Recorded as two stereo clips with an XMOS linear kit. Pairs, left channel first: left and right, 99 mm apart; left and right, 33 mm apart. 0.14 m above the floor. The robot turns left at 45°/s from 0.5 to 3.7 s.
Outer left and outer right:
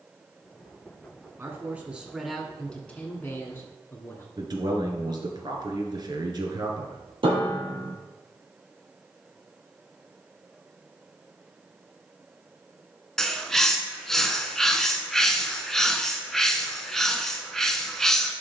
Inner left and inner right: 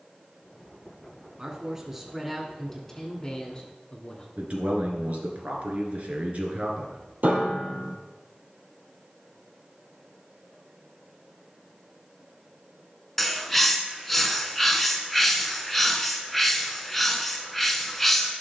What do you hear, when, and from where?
1.4 s a man speaking: 135° right, 1.2 m; by 4.3 s 120° left, 1.2 m
4.4 s a man speaking: 45° right (ahead or behind), 1.7 m
7.2 s a piano: 60° right (ahead or behind), 2.0 m
13.2 s a bird: 5° left (ahead or behind), 0.8 m